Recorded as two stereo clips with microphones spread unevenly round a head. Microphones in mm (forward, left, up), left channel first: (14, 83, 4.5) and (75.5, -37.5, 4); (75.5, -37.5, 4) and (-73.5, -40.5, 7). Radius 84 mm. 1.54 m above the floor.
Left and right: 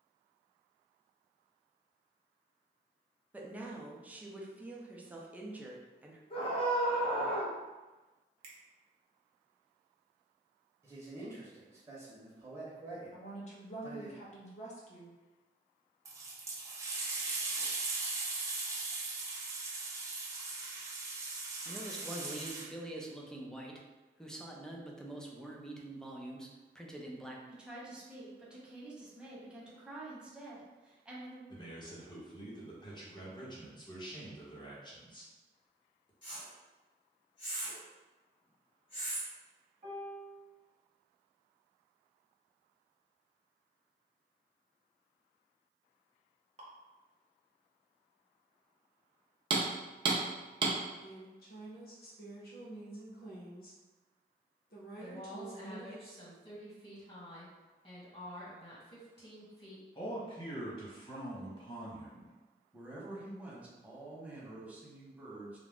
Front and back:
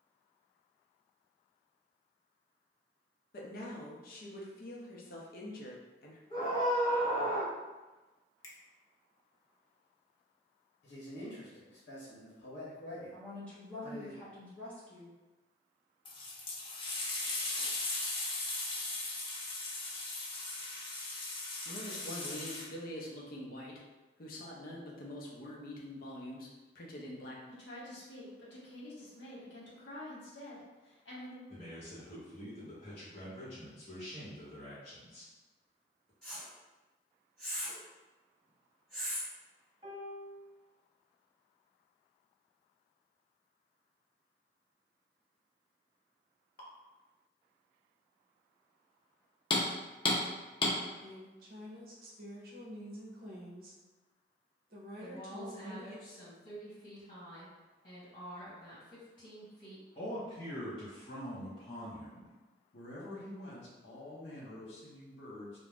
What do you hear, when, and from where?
3.3 s a woman speaking: 15° left, 0.6 m
6.3 s a scream: 65° left, 0.7 m
8.4 s a finger snap: 55° right, 0.6 m
10.8 s a man speaking: 5° left, 0.9 m
13.1 s a woman speaking: 85° left, 0.7 m
16.1 s a running tap: 15° right, 0.5 m
21.6 s a man speaking: 30° left, 0.5 m
27.5 s a woman speaking: 20° left, 1.0 m
31.5 s a man speaking: 60° left, 1.0 m
36.2 s a whoosh: 85° left, 1.7 m
39.8 s a piano: 125° right, 1.0 m
46.6 s dripping: 20° right, 0.9 m
49.5 s hammering: 35° right, 0.6 m
51.0 s a woman speaking: 145° left, 0.7 m
55.0 s a woman speaking: 65° left, 1.5 m
60.0 s a man speaking: 65° left, 1.5 m
62.7 s a man speaking: 15° left, 1.0 m